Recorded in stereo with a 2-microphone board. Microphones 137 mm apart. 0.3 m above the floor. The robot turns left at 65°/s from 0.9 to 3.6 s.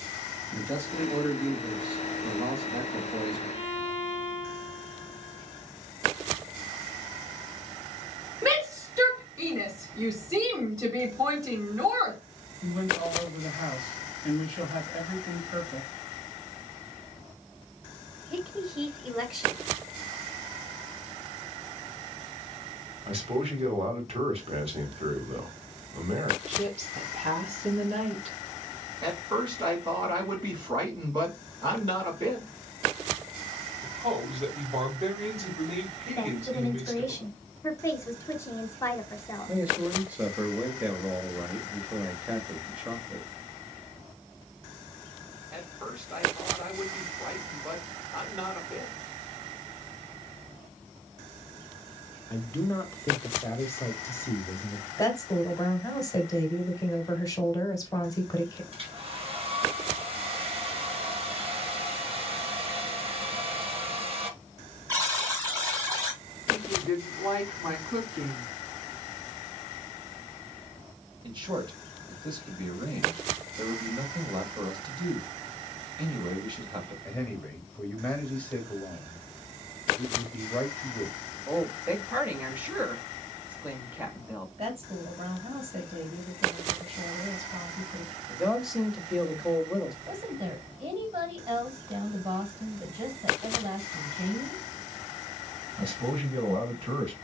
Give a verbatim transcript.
The Destiny Order universe, the Lost Equipoise. Mister Venus, you seem to be pointing north. We went all over the house, and we shall have everything perfect. Hickney Heath election. I suppose you get a lot of tourists passing through, though. A mare. Ships that pass in the night. At first I thought I would be frightened, but I'm not a bit. Suppose that the barbarians had remained pagans in the midst of... Her face was twitching in spite of herself. My assorted supper went down all right until I tackled the chocolate. At first I thought I would be frightened, but I'm not a bit. I do not think a sadder sight to see was in it. That's the little brown house, said Davy, looking over her shoulder as Phronsie put it. Hickey didn't like my cooking. In short, if this could be arranged, there would be nothing left for us to do. Anyway, we should have to... At any rate, for humanity's sake alone, it would be right to wait. Oh, beg pardon, I'm sure, exclaimed Captain Bill. That's the little brown house, said Davy, looking over her shoulder as Phronsie put it. The dog seemed to feel the cold little. Wasn't there anybody else down to Boston but just that everlasting Jamie? I suppose you get a lot of tourists.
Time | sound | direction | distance
0.5 | a man speaking | 15° left | 2.5 m
3.5 | a violin | 35° right (ahead or behind) | 3 m
8.4 | a shout | 25° right (ahead or behind) | 1.4 m
12.6 | a man speaking | 40° right (ahead or behind) | 3 m
18.3 | a woman speaking | 5° right (ahead or behind) | 1.6 m
23.1 | a man speaking | 45° right (ahead or behind) | 1.5 m
26.5 | a woman speaking | 55° right (ahead or behind) | 2 m
29.0 | a man speaking | 35° right (ahead or behind) | 2.5 m
33.8 | a man speaking | 50° right (ahead or behind) | 1.9 m
36.2 | a woman speaking | 20° left (ahead or behind) | 1.5 m
37.6 | a woman speaking | 20° left (ahead or behind) | 0.9 m
39.5 | a man speaking | 10° right (ahead or behind) | 0.9 m
45.5 | a man speaking | 10° right (ahead or behind) | 1.5 m
52.3 | a man speaking | 15° left (ahead or behind) | 0.9 m
55.0 | a woman speaking | 25° left (ahead or behind) | 1.2 m
58.7 | a hair dryer | 45° right (ahead or behind) | 1.1 m
64.9 | a buzzer | 25° right (ahead or behind) | 3 m
66.5 | a woman speaking | 45° right (ahead or behind) | 2.5 m
71.2 | a man speaking | 35° right (ahead or behind) | 1.2 m
77.0 | a man speaking | 10° left (ahead or behind) | 1.3 m
81.5 | a woman speaking | 10° right (ahead or behind) | 1.0 m
84.6 | a woman speaking | 50° right (ahead or behind) | 1.7 m
88.3 | a man speaking | 5° right (ahead or behind) | 0.9 m
90.0 | a woman speaking | 45° right (ahead or behind) | 1.8 m
95.8 | a man speaking | 40° right (ahead or behind) | 2 m